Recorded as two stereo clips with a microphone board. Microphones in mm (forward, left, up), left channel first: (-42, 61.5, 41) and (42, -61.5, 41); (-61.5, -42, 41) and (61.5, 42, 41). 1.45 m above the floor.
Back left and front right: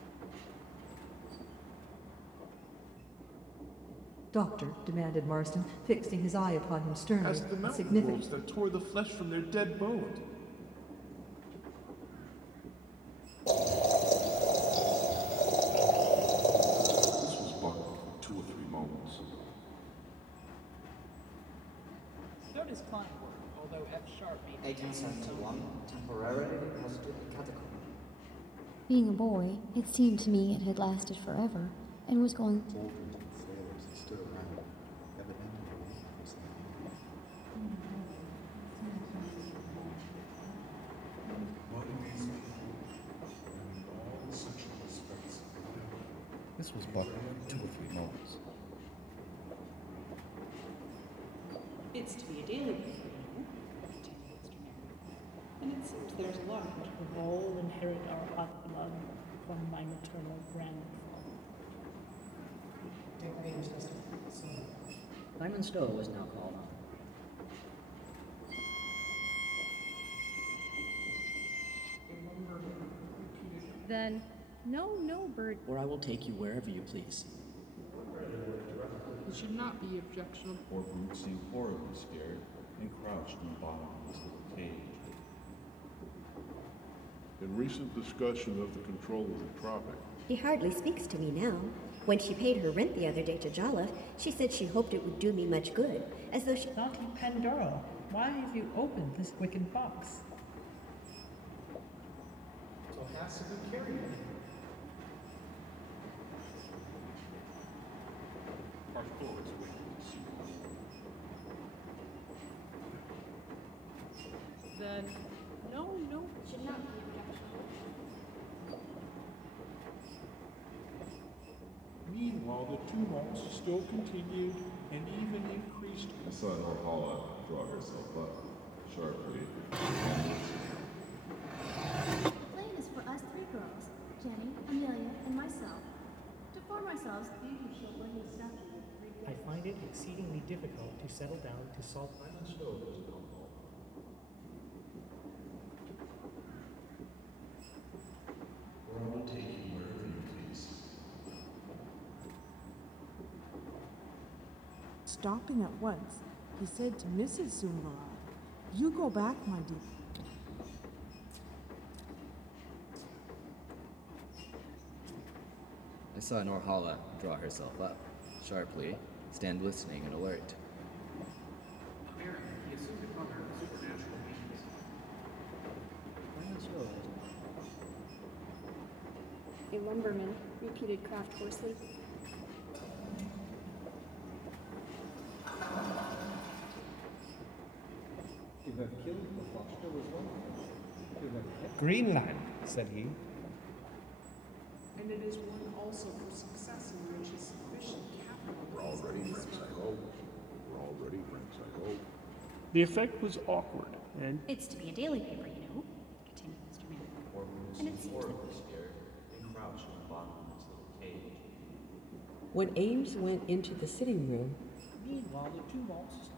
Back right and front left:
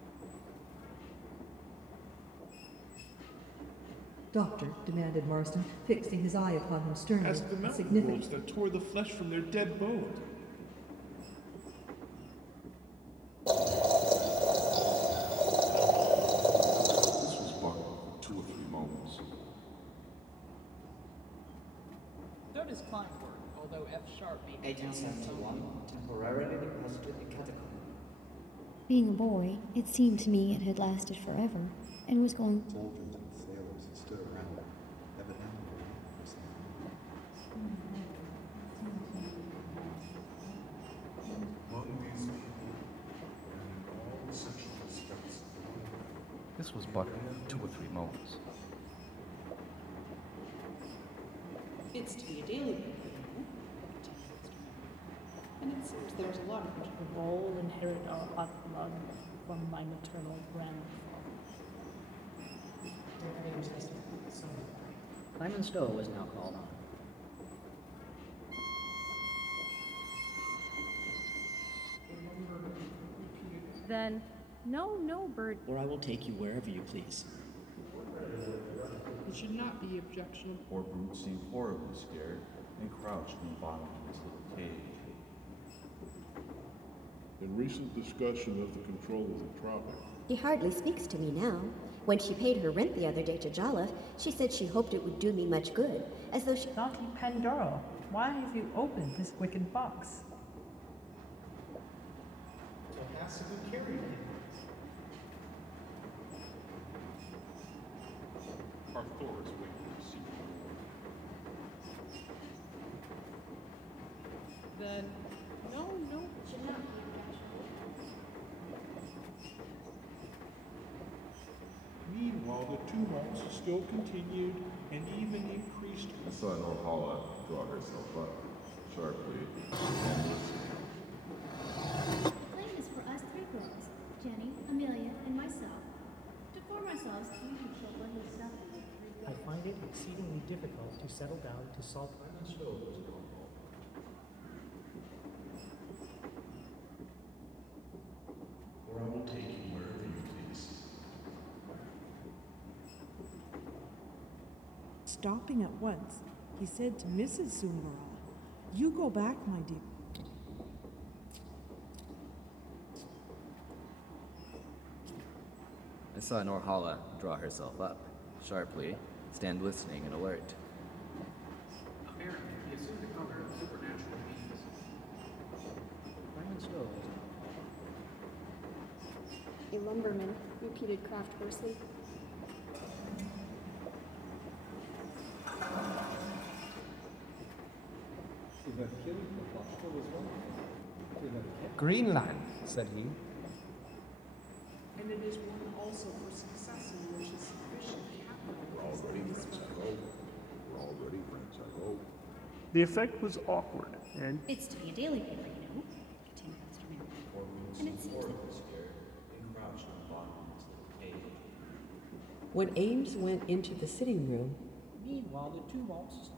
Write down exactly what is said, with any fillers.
Doctor, demanded Marston, fixing his eye upon him sternly. As the mountain wolves that tore the flesh from their dead bones. This was barked for two or three moments. So does clockwork, although F sharp being eighteen seventy-one, temporarily deposited the catacomb. Being a boy, it seemed to me it had lasted forever, and was going... Soldiers and sailors stood around, evidently waiting for something. This was but two or three moments. It's to be a daily paper, you know, continued Mister Merrick. And it seems there's a lot of it. We've all inherit our hot blood from my maternal grandfather. Simon Stowe was now called on. Then, no, no bird. Or I will take you wherever you please. It should not be objectionable. Or Brute seemed horribly scared and crouched in the bottom of his little cage. In recent discussion of the control of the property. He hardly speaks to me now. When she paid her rent the other day to Jolliffe, she said she hoped it would do me much good, as though she... Naughty Pandora, why have you opened this wicked box? So it has to be carried. Our thoughts were Then, no, no, it should not be. Meanwhile, the tumults still continued and even increased. I saw Valhalla draw herself up sharply. The plan is for us three girls, Jenny, Amelia, and myself, to form ourselves future children with nothing. I find it exceedingly difficult to settle down to salt and stove. Or I will take you wherever you please. Stopping at once, he said to Missus Sumara, "You go back, my dear." I saw Norhala draw herself up, sharply, stand listening and alert. A lumberman, repeated Kraft hoarsely. Greenland, said he. And it is one also for success in which is sufficient capital. We're all ready, friends, I hope. We're all ready, friends, I hope. The effect was awkward, and... It's to be a daily paper, you know, continued Mister Merrick. And it seems that... When Ames went into the sitting room... Meanwhile, the tumults...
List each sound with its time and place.
4.3 s a woman speaking: 35° left, 1.0 m
7.2 s a man speaking: 5° left, 1.5 m
13.5 s boiling: 90° left, 3 m
17.2 s a man speaking: 15° right, 3 m
22.5 s a woman speaking: 20° right, 1.4 m
24.6 s a man speaking: 10° left, 4.5 m
28.9 s a woman speaking: 175° right, 0.6 m
32.7 s a man speaking: 70° left, 2.5 m
37.5 s a woman speaking: 85° right, 3 m
41.6 s a man speaking: 40° right, 4.5 m
46.6 s a man speaking: 130° left, 0.9 m
51.9 s a woman speaking: 95° right, 3.5 m
57.0 s a woman speaking: 85° left, 1.5 m
63.2 s a man speaking: 80° right, 6 m
65.4 s a man speaking: 65° right, 1.4 m
68.5 s a violin: 95° left, 0.5 m
72.1 s a woman speaking: 10° right, 5.5 m
73.8 s a woman speaking: 45° right, 0.6 m
75.7 s a man speaking: straight ahead, 1.1 m
77.8 s a man speaking: 30° right, 6.5 m
79.3 s a woman speaking: 110° right, 1.3 m
80.7 s a man speaking: 100° left, 1.8 m
87.4 s a man speaking: 40° left, 1.5 m
90.3 s a woman speaking: 30° right, 0.9 m
96.8 s a woman speaking: 140° left, 0.8 m
102.9 s a man speaking: 5° right, 6 m
108.9 s a man speaking: 50° right, 2.5 m
114.7 s a woman speaking: 100° right, 0.9 m
116.4 s a woman speaking: 50° left, 3.5 m
122.1 s a man speaking: 70° left, 1.6 m
126.2 s a man speaking: 40° right, 1.8 m
129.7 s a drawer: 130° right, 0.6 m
132.4 s a woman speaking: 10° left, 3 m
137.4 s a woman speaking: 35° right, 2.5 m
139.2 s a man speaking: 85° right, 1.3 m
142.2 s a man speaking: 20° right, 6 m
148.9 s a man speaking: 60° right, 7.5 m
155.1 s a woman speaking: 5° left, 0.5 m
159.9 s chewing: 55° left, 1.7 m
166.1 s a man speaking: 40° right, 0.7 m
172.1 s a man speaking: 45° right, 4.5 m
176.3 s a man speaking: 55° right, 1.2 m
179.7 s a woman speaking: 95° right, 0.7 m
182.7 s a toilet flushing: 60° left, 4.5 m
188.6 s a man speaking: 50° left, 3 m
191.8 s a man speaking: 155° left, 0.7 m
195.0 s a woman speaking: 70° right, 2.5 m
198.7 s a man speaking: 10° left, 3.5 m
200.7 s a man speaking: 95° right, 0.7 m
202.7 s a man speaking: 80° right, 0.5 m
204.5 s a woman speaking: 30° left, 2 m
207.3 s a man speaking: 25° left, 6.5 m
212.5 s a woman speaking: 170° left, 0.6 m
215.0 s a man speaking: 85° left, 1.0 m